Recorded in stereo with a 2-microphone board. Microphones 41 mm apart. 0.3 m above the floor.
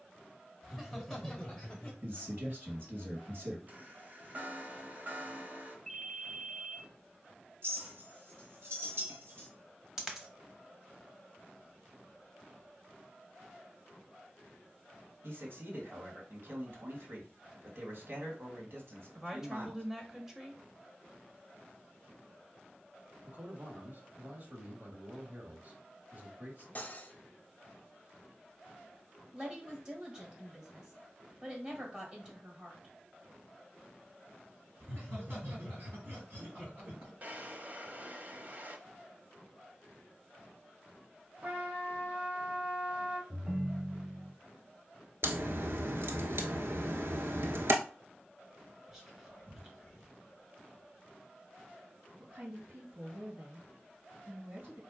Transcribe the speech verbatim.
His suggestions deserve consideration. He succeeded, however, in killing twenty-three, but they were scattered over a distance of Have I traveled miles. in that country? The coat of arms, as reviewed by the Royal Heralds, is a great... Letty was diligent in business, but it never got into her heart. What kind of people were they? And where did they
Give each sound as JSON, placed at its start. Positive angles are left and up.
{"t": 0.6, "sound": "laughter", "side_deg": -5, "distance_m": 0.9}
{"t": 2.0, "sound": "a man speaking", "side_deg": -50, "distance_m": 2.0}
{"t": 3.7, "sound": "a chime", "side_deg": -40, "distance_m": 1.0}
{"t": 5.9, "sound": "a ringtone", "side_deg": 10, "distance_m": 0.9}
{"t": 7.6, "sound": "a clink", "side_deg": -60, "distance_m": 1.7}
{"t": 10.0, "sound": "a dropped coin", "side_deg": -10, "distance_m": 0.8}
{"t": 15.2, "sound": "a man speaking", "side_deg": -60, "distance_m": 1.6}
{"t": 19.1, "sound": "a woman speaking", "side_deg": -10, "distance_m": 0.8}
{"t": 23.2, "sound": "a man speaking", "side_deg": -45, "distance_m": 1.3}
{"t": 26.8, "sound": "cutlery clinking", "side_deg": 40, "distance_m": 0.7}
{"t": 29.3, "sound": "a woman speaking", "side_deg": -20, "distance_m": 1.7}
{"t": 34.8, "sound": "laughter", "side_deg": -50, "distance_m": 3.0}
{"t": 37.2, "sound": "a drawer", "side_deg": -40, "distance_m": 0.7}
{"t": 41.4, "sound": "a trumpet", "side_deg": -35, "distance_m": 1.6}
{"t": 43.3, "sound": "a ringtone", "side_deg": -10, "distance_m": 0.6}
{"t": 45.2, "sound": "a crack", "side_deg": -70, "distance_m": 0.9}
{"t": 48.9, "sound": "whispering", "side_deg": -10, "distance_m": 2.0}
{"t": 52.2, "sound": "a woman speaking", "side_deg": -50, "distance_m": 2.0}